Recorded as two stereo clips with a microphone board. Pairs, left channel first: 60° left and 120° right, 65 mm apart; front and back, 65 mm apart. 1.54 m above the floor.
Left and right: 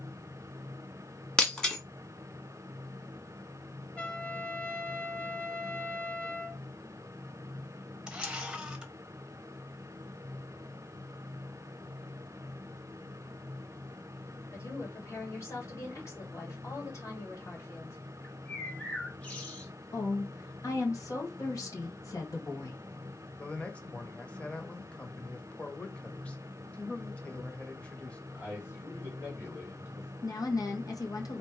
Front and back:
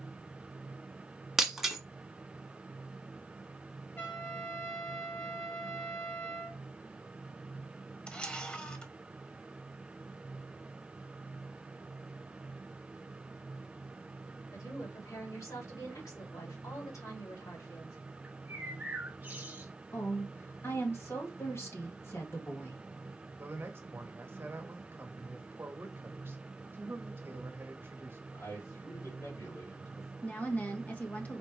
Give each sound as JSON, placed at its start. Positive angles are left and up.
{"t": 1.4, "sound": "breaking glass", "azimuth_deg": 105, "distance_m": 1.5}
{"t": 4.0, "sound": "a trumpet", "azimuth_deg": 5, "distance_m": 1.3}
{"t": 8.1, "sound": "a camera shutter", "azimuth_deg": -55, "distance_m": 1.1}
{"t": 14.5, "sound": "a woman speaking", "azimuth_deg": 20, "distance_m": 2.5}
{"t": 18.2, "sound": "a bird", "azimuth_deg": 125, "distance_m": 1.5}
{"t": 19.9, "sound": "a woman speaking", "azimuth_deg": 45, "distance_m": 2.0}
{"t": 23.4, "sound": "a man speaking", "azimuth_deg": 130, "distance_m": 1.2}
{"t": 28.3, "sound": "a man speaking", "azimuth_deg": 20, "distance_m": 2.5}
{"t": 30.2, "sound": "a woman speaking", "azimuth_deg": 60, "distance_m": 1.0}